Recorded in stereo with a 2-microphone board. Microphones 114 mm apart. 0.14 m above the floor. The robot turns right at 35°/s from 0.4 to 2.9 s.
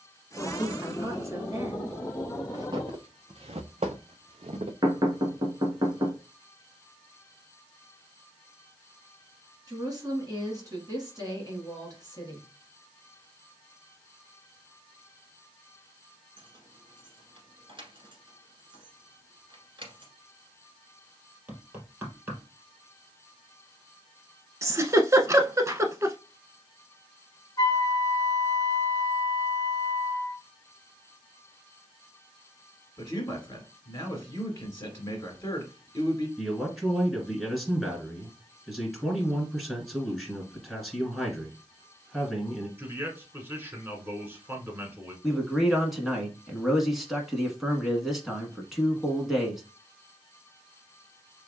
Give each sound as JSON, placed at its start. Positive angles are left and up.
{"t": 0.3, "sound": "a woman speaking", "azimuth_deg": -160, "distance_m": 1.6}
{"t": 2.5, "sound": "footsteps", "side_deg": -30, "distance_m": 1.2}
{"t": 4.8, "sound": "knocking", "side_deg": -40, "distance_m": 1.2}
{"t": 9.7, "sound": "a woman speaking", "side_deg": -35, "distance_m": 1.8}
{"t": 16.4, "sound": "keys jangling", "side_deg": -50, "distance_m": 1.3}
{"t": 21.5, "sound": "knocking", "side_deg": -15, "distance_m": 2.5}
{"t": 24.6, "sound": "a giggle", "side_deg": -25, "distance_m": 0.6}
{"t": 27.6, "sound": "a flute", "side_deg": 35, "distance_m": 0.9}
{"t": 33.0, "sound": "a man speaking", "side_deg": 25, "distance_m": 1.6}
{"t": 36.4, "sound": "a man speaking", "side_deg": 0, "distance_m": 1.8}
{"t": 42.8, "sound": "a man speaking", "side_deg": -20, "distance_m": 1.3}
{"t": 45.2, "sound": "a man speaking", "side_deg": 0, "distance_m": 1.1}